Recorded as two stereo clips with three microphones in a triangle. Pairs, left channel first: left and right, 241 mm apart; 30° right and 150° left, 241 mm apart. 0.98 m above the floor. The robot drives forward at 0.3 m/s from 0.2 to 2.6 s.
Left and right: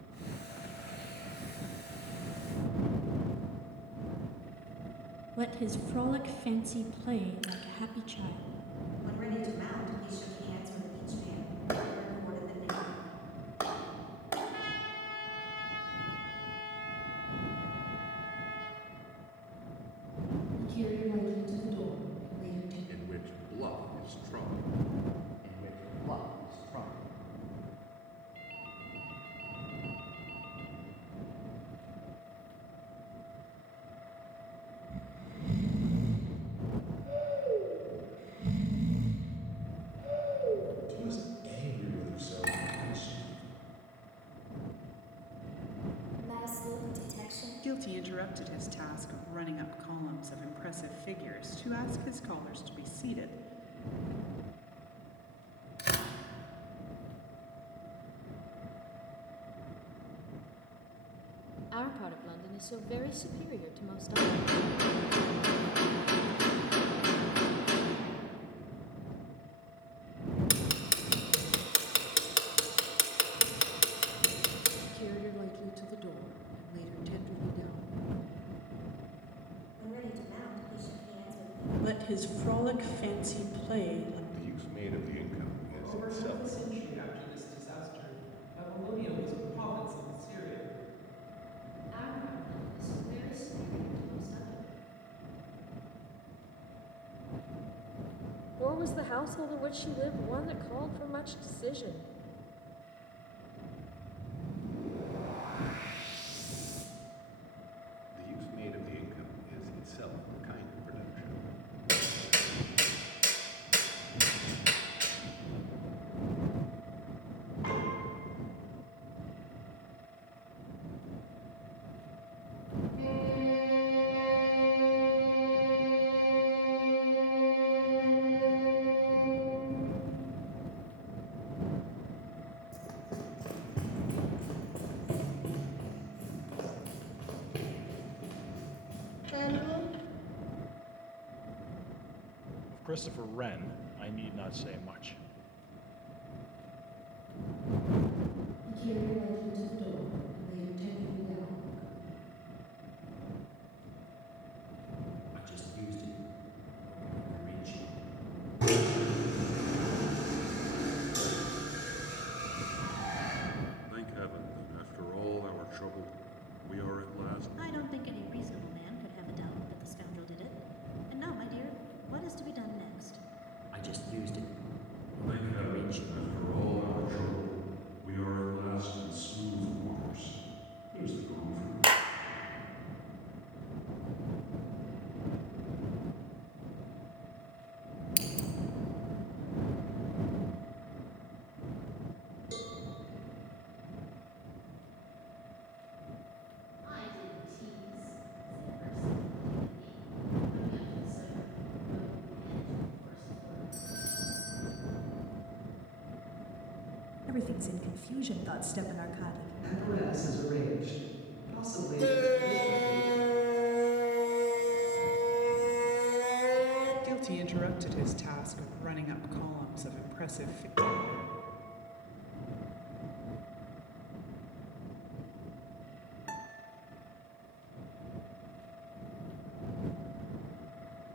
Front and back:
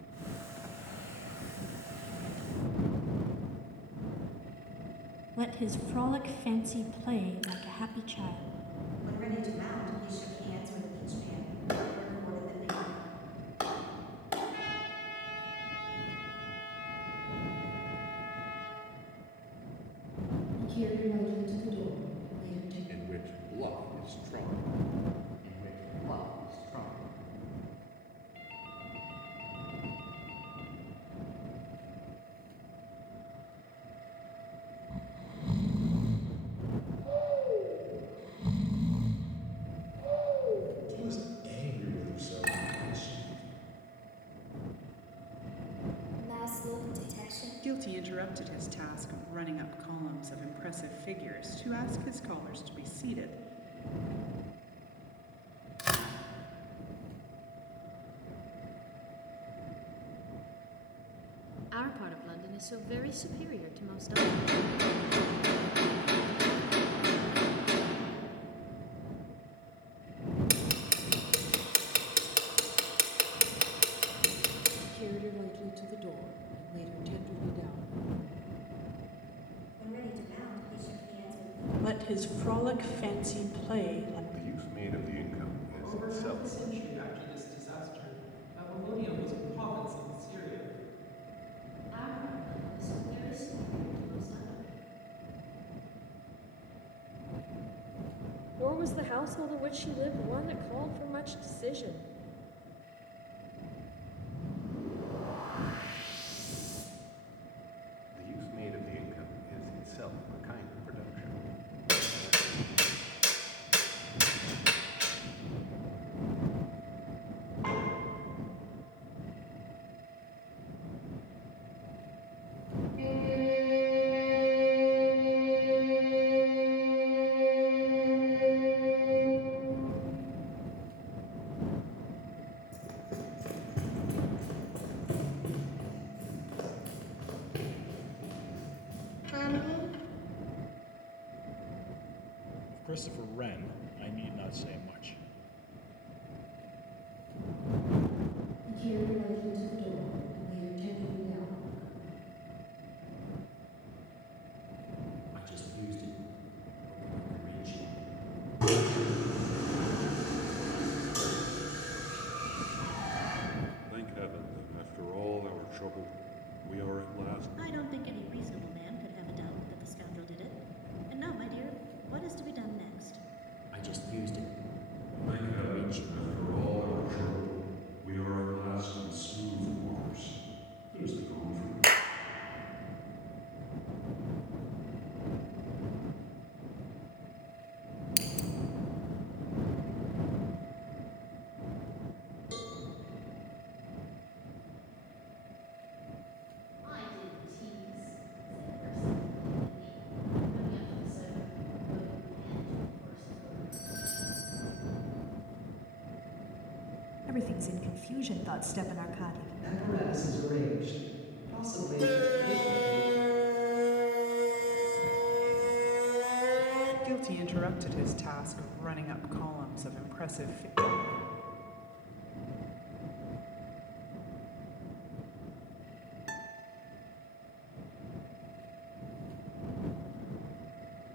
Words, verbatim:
Let his frolic fancy play like a happy child. When ready to mount, he shook hands with each man and recorded the name. He carried Mikey to the door, later to in which bluff is trouble. In which bluff is trouble. Guilty interrupted his task of running up columns of impressive figures to ask his callers to be seated. Our part of London is so very superior to most others. Carried her lightly to the door. Later tenderly down. When ready to mount, he shook hands with Let his frolic fancy play like the use made of the income as over itself. Over a century after this disaster, Babylonia was a province of Assyria. Our land is so very superior to most others. Nor was the household in which she lived one that called for much decision. Christopher Wren, I need not say much. He carried her lightly to the door, and laid her tenderly down. I just used it. Reach. Thank heaven that after all our trouble, we are at last. I don't think any reasonable man could have a doubt that the scoundrel did it. And now, my dear, what is to be done next? I just used it. Thank heaven, after all our trouble, we are at last in smooth waters. There's the gopher. Everything's in confusion, thought Stepan Arkadyevich. Apparatus is arranged. Possibly. Guilty interrupted his task of running up columns of impressive figures.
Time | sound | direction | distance
5.4 | a woman speaking | 150° right | 1.1 m
7.4 | dripping | 150° right | 1.9 m
9.0 | a woman speaking | 120° left | 6 m
11.7 | a clap | 170° left | 3 m
14.5 | a trumpet | 110° left | 2.5 m
20.6 | a woman speaking | 40° left | 8 m
22.9 | a man speaking | 105° left | 2 m
25.4 | a man speaking | 30° left | 1.6 m
28.4 | a ringtone | 65° left | 1.5 m
34.9 | snoring | 140° right | 0.8 m
40.9 | a man speaking | 155° right | 5 m
42.4 | a clink | 130° left | 2 m
46.2 | a woman speaking | 155° right | 5 m
47.6 | a woman speaking | 120° left | 1.1 m
55.8 | tearing paper | 60° left | 1.0 m
61.7 | a woman speaking | 155° left | 0.8 m
64.2 | a gunshot | 105° left | 1.4 m
70.5 | ticking | 105° left | 1.0 m
74.8 | a woman speaking | 90° left | 1.1 m
79.8 | a woman speaking | 25° left | 5 m
81.8 | a woman speaking | 55° left | 1.5 m
84.3 | a man speaking | 50° left | 1.7 m
85.7 | a woman speaking | 145° left | 5.5 m
91.9 | a woman speaking | 80° left | 8 m
98.6 | a woman speaking | 135° left | 0.7 m
103.7 | a whoosh | 45° left | 3.5 m
108.1 | a man speaking | 70° left | 1.8 m
111.9 | hammering | 130° right | 0.9 m
117.6 | a piano | 55° left | 7 m
123.0 | a violin | 100° left | 7 m
132.7 | running footsteps | 160° left | 1.5 m
139.2 | a child speaking | 20° left | 0.8 m
142.7 | a man speaking | 5° left | 0.5 m
148.7 | a woman speaking | 50° left | 6 m
155.3 | a man speaking | 150° left | 7.5 m
158.6 | a drill | 50° left | 5.5 m
163.9 | a man speaking | 95° left | 0.8 m
167.6 | a woman speaking | 115° left | 1.3 m
173.7 | a man speaking | 25° left | 2 m
175.3 | a man speaking | 100° left | 7 m
181.8 | a clap | 155° right | 0.6 m
188.2 | scissors | 5° left | 1.1 m
192.5 | a cowbell | 165° right | 2.5 m
196.8 | a woman speaking | 75° left | 5 m
203.7 | a doorbell | 80° left | 5 m
207.3 | a woman speaking | 155° right | 1.3 m
209.6 | a man speaking | 90° left | 5.5 m
212.0 | a shout | 125° left | 1.0 m
217.0 | a woman speaking | 50° left | 1.1 m
220.8 | a piano | 65° left | 2.5 m
226.3 | a guitar | 170° left | 0.8 m